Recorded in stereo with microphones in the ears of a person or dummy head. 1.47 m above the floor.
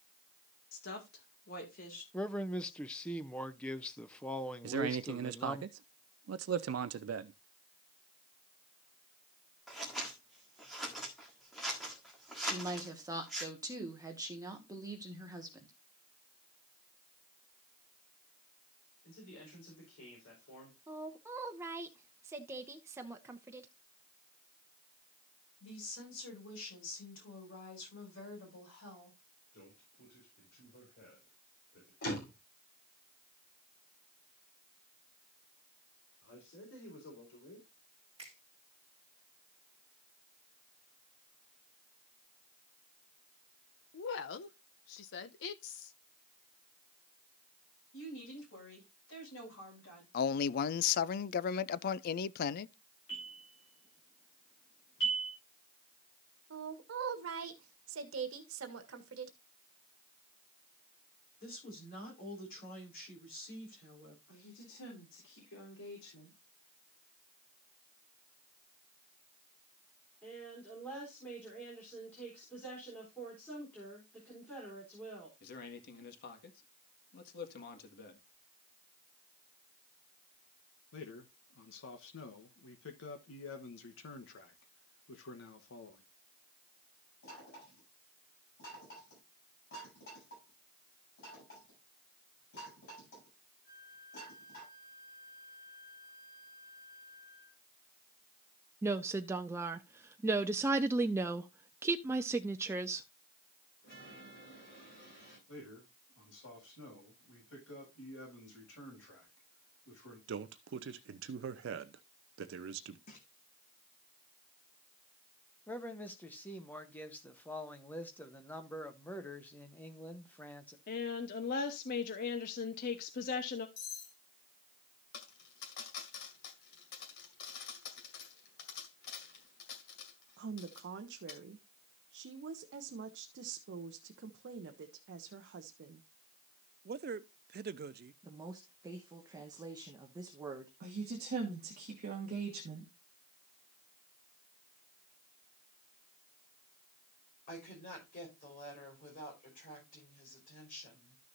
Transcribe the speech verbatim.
Stuffed whitefish. Reverend Mister Seymour gives the following list. Is there anything in his pockets? Let's lift him onto the bed. She might have thought so too, had she not believed in her husband. Into the entrance of the cave that formed. Oh, all right, said Davy, somewhat comforted. These censored wishes seem to arise from a veritable hell. Don't put it into her head, Betty. I said that he was a lottery. Well, she said, it's... You needn't worry. There's no harm done. Only one sovereign government upon any planet. Oh, all right, said Davy, somewhat comforted. This was not all the triumph she received, however. Are you determined to keep your engagement? And unless Major Anderson takes possession of Fort Sumter, the Confederates will. Is there anything in his pockets? Let's lift him onto the bed. Later, on soft snow, we picked up E. Evans' return track, which we're now following. No, said Danglars. No, decidedly no. Keep my signatures. Later, on soft snow, we picked up E. Evans' return track, which were... Don't put it into her head that there is to... Reverend Mister Seymour gives the following list of the number of murders in England, France... And unless Major Anderson takes possession of... On the contrary, she was as much disposed to complain of it as her husband. Whether pedagogy... The most faithful translation of this word... Are you determined to keep your engagement? I could not get the letter without attracting his attention.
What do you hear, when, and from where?
0.7 s a woman speaking: 60° left (ahead or behind), 2.5 m; by 2.0 s 40° left (ahead or behind), 2 m
2.1 s a man speaking: 10° left (ahead or behind), 0.6 m
4.6 s a man speaking: 80° right, 0.5 m
9.7 s scissors: centre (ahead or behind), 1.7 m
12.4 s a woman speaking: 20° right (ahead or behind), 1.6 m
19.0 s a man speaking: 80° left, 5 m
20.9 s a woman speaking: 15° right (ahead or behind), 0.9 m
25.6 s a woman speaking: 70° left (ahead or behind), 8 m
29.5 s a man speaking: 55° left (ahead or behind), 5.5 m
32.0 s a door slam: 55° left (ahead or behind), 5 m
36.2 s a man speaking: 80° left, 4.5 m
38.2 s a finger snap: 30° right (ahead or behind), 3 m
43.9 s a woman speaking: 60° left (ahead or behind), 0.7 m
47.9 s a woman speaking: 70° left (ahead or behind), 6.5 m
50.1 s a man speaking: 60° left (ahead or behind), 0.5 m
53.1 s a bell: 35° left (ahead or behind), 4.5 m
56.5 s a woman speaking: 80° right, 1.5 m
61.4 s a woman speaking: 45° left (ahead or behind), 5 m
64.3 s a woman speaking: 75° left (ahead or behind), 3.5 m
70.2 s a woman speaking: 10° left (ahead or behind), 4 m
75.4 s a man speaking: 65° left (ahead or behind), 1.8 m
80.9 s a man speaking: 80° left, 1.1 m
87.2 s knocking: 55° left (ahead or behind), 9 m
93.7 s a flute: 60° left (ahead or behind), 3.5 m
98.8 s a woman speaking: 15° right (ahead or behind), 0.5 m
103.8 s a chime: 45° left (ahead or behind), 8.5 m
105.5 s a man speaking: 70° left (ahead or behind), 6.5 m
110.3 s a man speaking: 65° right (ahead or behind), 0.6 m
113.1 s a splash: 45° left (ahead or behind), 2 m
115.7 s a man speaking: 10° left (ahead or behind), 1.0 m
120.9 s a woman speaking: 55° left (ahead or behind), 0.9 m
123.8 s cutlery clinking: 65° left (ahead or behind), 4 m
125.1 s a dropped coin: 60° left (ahead or behind), 2 m
130.4 s a woman speaking: 65° right (ahead or behind), 0.8 m
136.8 s a man speaking: 50° right (ahead or behind), 0.5 m
138.2 s a woman speaking: 20° right (ahead or behind), 1.1 m
140.8 s a woman speaking: 55° right (ahead or behind), 1.6 m
147.5 s a woman speaking: 45° left (ahead or behind), 5 m